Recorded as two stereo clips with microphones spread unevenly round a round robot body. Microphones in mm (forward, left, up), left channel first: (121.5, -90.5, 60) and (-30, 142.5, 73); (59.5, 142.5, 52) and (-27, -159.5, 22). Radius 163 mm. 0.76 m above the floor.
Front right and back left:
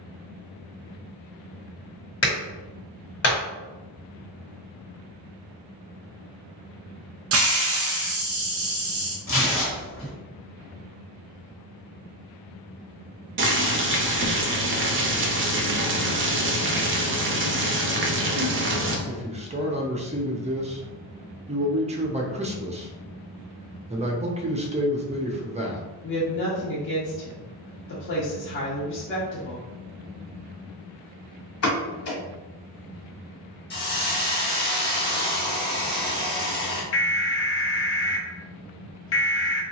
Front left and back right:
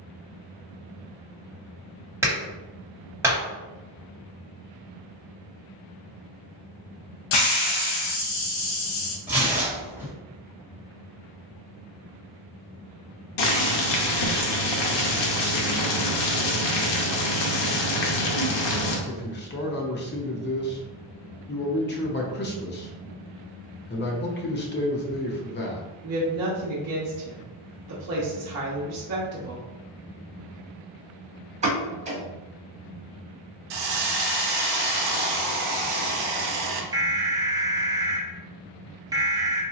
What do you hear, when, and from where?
2.2 s a clap: 25° right, 1.5 m
7.3 s a hiss: 80° left, 0.7 m
9.3 s tearing paper: 25° right, 1.5 m
13.4 s boiling: 75° left, 0.8 m
19.1 s a man speaking: 80° left, 0.8 m
26.0 s a woman speaking: 90° right, 1.0 m
31.6 s a pop: 45° right, 1.7 m
33.7 s a hiss: 115° right, 0.8 m
36.9 s an alarm: 35° right, 0.6 m